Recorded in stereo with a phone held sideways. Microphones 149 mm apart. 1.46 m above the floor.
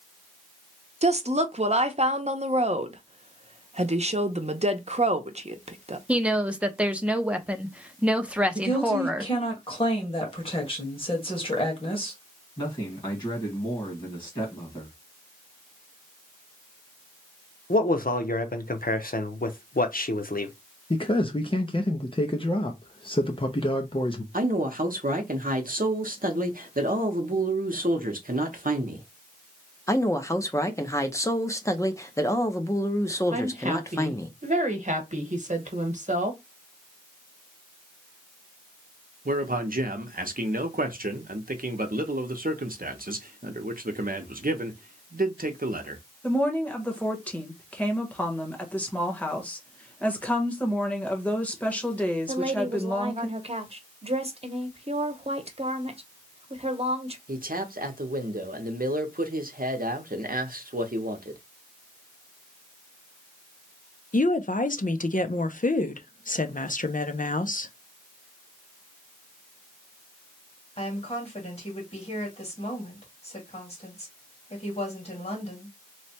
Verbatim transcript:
Just look what I found on the road. And he showed them a dead crow which he had picked up. He knows that there's no weapon, no threat in horror. The guilty cannot claim that protection, said Sister Agnes. Nothing I dreaded more than a stepmother. What was all Europe in comparison with what she was leaving? Because we can't get him to take a drop, said the puppy dog boys. I know a house where I can hide so snugly that all the Boolaroo soldiers cannot find me. I know a house where I can hide so snugly that all the Boolaroo soldiers I'm cannot happy, find me. Very happy, he said to himself. Whereupon Jem, asking no question and thinking but little of the circumstances under which the command was given, did take the letter. The morning of the fourteenth came upon them at the small house, as comes the morning of those special days the which had been long... The lady was lying on her couch, dressed in a pure white garment, with her long... Tr- he tapped at the window, and the miller put his head out and asked what he wanted. You advised me to get more food, said Master Meadow-Mouse. I am confident he would be here at this moment, said Constance, if he wasn't in London.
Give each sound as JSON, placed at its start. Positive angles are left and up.
{"t": 1.0, "sound": "a woman speaking", "side_deg": -45, "distance_m": 0.6}
{"t": 6.1, "sound": "a woman speaking", "side_deg": -10, "distance_m": 0.6}
{"t": 8.6, "sound": "a woman speaking", "side_deg": 35, "distance_m": 1.6}
{"t": 12.6, "sound": "a man speaking", "side_deg": 30, "distance_m": 1.6}
{"t": 17.7, "sound": "a man speaking", "side_deg": 70, "distance_m": 0.7}
{"t": 20.9, "sound": "a man speaking", "side_deg": 35, "distance_m": 0.6}
{"t": 24.3, "sound": "a woman speaking", "side_deg": -70, "distance_m": 0.7}
{"t": 29.9, "sound": "a woman speaking", "side_deg": 20, "distance_m": 0.6}
{"t": 33.3, "sound": "a woman speaking", "side_deg": -55, "distance_m": 1.1}
{"t": 39.2, "sound": "a man speaking", "side_deg": -70, "distance_m": 0.7}
{"t": 46.2, "sound": "a woman speaking", "side_deg": 10, "distance_m": 1.0}
{"t": 52.3, "sound": "a woman speaking", "side_deg": -40, "distance_m": 0.8}
{"t": 57.3, "sound": "a man speaking", "side_deg": -70, "distance_m": 0.7}
{"t": 64.1, "sound": "a woman speaking", "side_deg": 60, "distance_m": 0.5}
{"t": 70.8, "sound": "a woman speaking", "side_deg": 45, "distance_m": 2.0}